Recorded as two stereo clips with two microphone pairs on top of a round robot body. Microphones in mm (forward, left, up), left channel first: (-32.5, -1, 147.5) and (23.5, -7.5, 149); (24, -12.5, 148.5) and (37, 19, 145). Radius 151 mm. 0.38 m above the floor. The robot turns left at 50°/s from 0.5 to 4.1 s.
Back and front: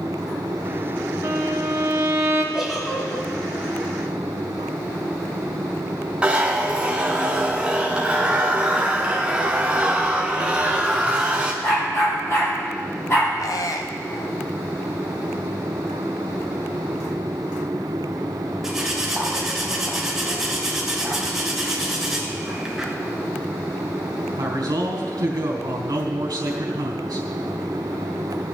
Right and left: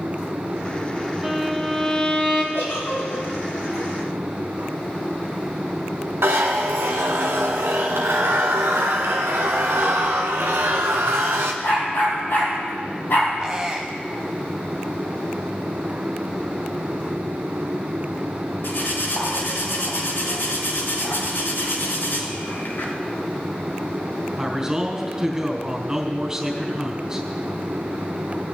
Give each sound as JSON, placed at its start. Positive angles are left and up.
{"t": 1.2, "sound": "a violin", "azimuth_deg": 0, "distance_m": 2.5}
{"t": 2.5, "sound": "a giggle", "azimuth_deg": -85, "distance_m": 3.0}
{"t": 6.2, "sound": "a zipper", "azimuth_deg": 65, "distance_m": 1.4}
{"t": 11.6, "sound": "a dog barking", "azimuth_deg": -140, "distance_m": 4.5}
{"t": 13.4, "sound": "a squeak", "azimuth_deg": 145, "distance_m": 0.5}
{"t": 18.6, "sound": "cutlery clinking", "azimuth_deg": -95, "distance_m": 2.5}
{"t": 24.4, "sound": "a man speaking", "azimuth_deg": 0, "distance_m": 3.5}